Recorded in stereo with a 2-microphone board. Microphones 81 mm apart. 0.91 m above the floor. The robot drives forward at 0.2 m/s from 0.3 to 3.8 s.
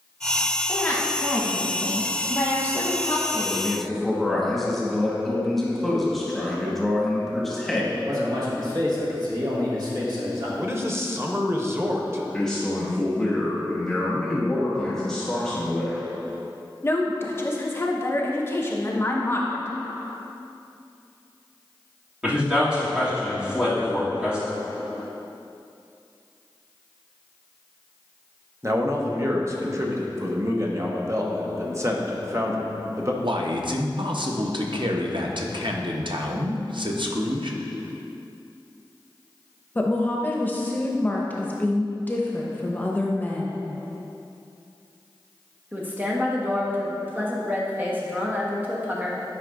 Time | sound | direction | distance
0.7 | a woman speaking | 25° left (ahead or behind) | 1.2 m
3.3 | a man speaking | centre (ahead or behind) | 1.0 m
8.0 | a man speaking | 50° right (ahead or behind) | 1.5 m
10.6 | a man speaking | 30° right (ahead or behind) | 0.7 m
12.3 | a man speaking | 10° left (ahead or behind) | 1.0 m
16.8 | a woman speaking | 25° left (ahead or behind) | 0.8 m
22.2 | a man speaking | 15° right (ahead or behind) | 2.0 m
28.6 | a man speaking | 35° right (ahead or behind) | 0.8 m
33.2 | a man speaking | 65° right (ahead or behind) | 0.7 m
39.8 | a woman speaking | 20° left (ahead or behind) | 0.8 m
45.7 | a woman speaking | 20° right (ahead or behind) | 1.1 m